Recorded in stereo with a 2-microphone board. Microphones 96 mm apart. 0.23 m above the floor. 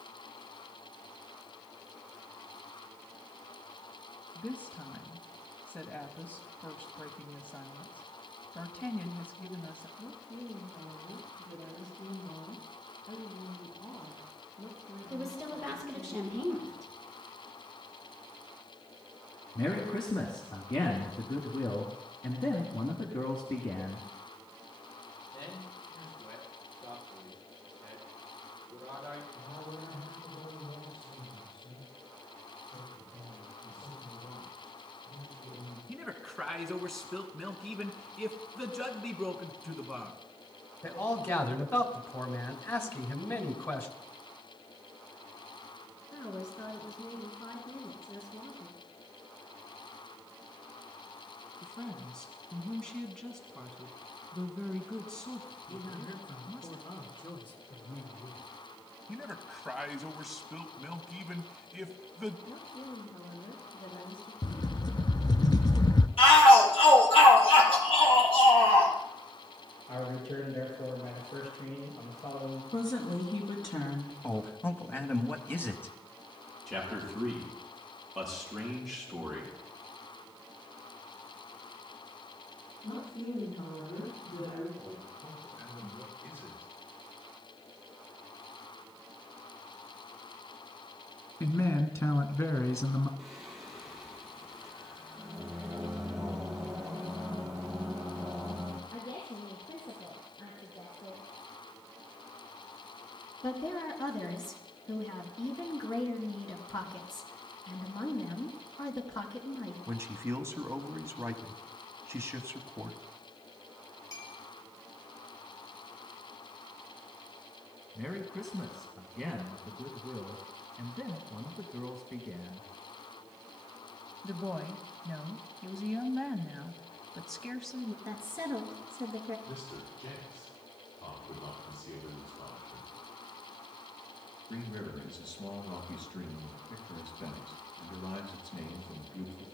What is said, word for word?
"This time," said Athos, first breaking the silence, "D'Artagnan has given us a..." "Not feeling, however, that I was being wrong, I was really odd. There was still a basket of champagne left." "Merry Christmas!" again with the goodwill, and then one of the girls began. Then he went softly and said, "Would I He never cries over spilt milk, even if the jug be broken to the bar." They all gathered about the poor man, asking him many questions. I always thought it was maybe five minutes as wanted. The friends from whom she had just parted, though very good sort, he had heard from must have Joyce for many years. He never cries over spilt milk, even if the... Not feeling, however, that I was... Ow! Ow! Ow! Ow! Ow! I returned, therefore, by the first train on the following... Presently he returned. Oh, Uncle Adam, what is it? Chapter three. A Strange Story. Not feeling, however, that I was... Uncle Adam, what is it? In man, talent varies in the... But there are others who have even greater need of pockets, and among them are the pocket mite. When she feels her ovaries ripen, she shifts her cord. Merry Christmas, again with the goodwill, and then one of the girls began. The boy, no, he was a young man now, but scarcely... That's settled, said the friend. Mister Jenks, Tom could not conceal in his father. Green River is a small rocky stream of picturesque banks and derives its name from beautiful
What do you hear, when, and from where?
4.3 s a woman speaking: 15° left (ahead or behind), 1.3 m
10.0 s a woman speaking: 60° left (ahead or behind), 5.5 m
15.1 s a woman speaking: 5° left (ahead or behind), 6.5 m
19.6 s a man speaking: 55° left (ahead or behind), 1.8 m
25.3 s a man speaking: 35° left (ahead or behind), 6 m
29.4 s a woman speaking: 75° left (ahead or behind), 7.5 m
35.9 s a man speaking: 5° left (ahead or behind), 2.5 m
40.8 s a man speaking: 25° left (ahead or behind), 1.7 m
46.1 s a woman speaking: 35° left (ahead or behind), 2.5 m
51.6 s a woman speaking: 10° left (ahead or behind), 1.8 m
55.7 s a man speaking: 60° left (ahead or behind), 3 m
59.1 s a man speaking: centre (ahead or behind), 1.0 m
62.5 s a woman speaking: 70° left (ahead or behind), 4 m
64.4 s a rattle: 50° left (ahead or behind), 0.6 m
66.2 s a shout: 75° left (ahead or behind), 5 m
69.9 s a man speaking: 65° left (ahead or behind), 4.5 m
72.7 s a woman speaking: 50° left (ahead or behind), 2.5 m
74.2 s a man speaking: 25° left (ahead or behind), 1.2 m
76.7 s a man speaking: centre (ahead or behind), 6.5 m
82.8 s a woman speaking: 70° left (ahead or behind), 9 m
84.8 s a man speaking: 30° left (ahead or behind), 8.5 m
91.4 s a man speaking: 35° left (ahead or behind), 2.0 m
93.2 s singing: centre (ahead or behind), 3 m
98.9 s a woman speaking: 50° left (ahead or behind), 4 m
103.4 s a woman speaking: 50° left (ahead or behind), 2.5 m
109.9 s a man speaking: 30° right (ahead or behind), 1.2 m
114.1 s a clink: 40° left (ahead or behind), 2 m
118.0 s a man speaking: centre (ahead or behind), 1.5 m
124.2 s a woman speaking: 5° left (ahead or behind), 1.0 m
128.1 s a woman speaking: 25° right (ahead or behind), 3 m
129.5 s a man speaking: 80° left, 8.5 m
134.5 s a man speaking: 55° left (ahead or behind), 4.5 m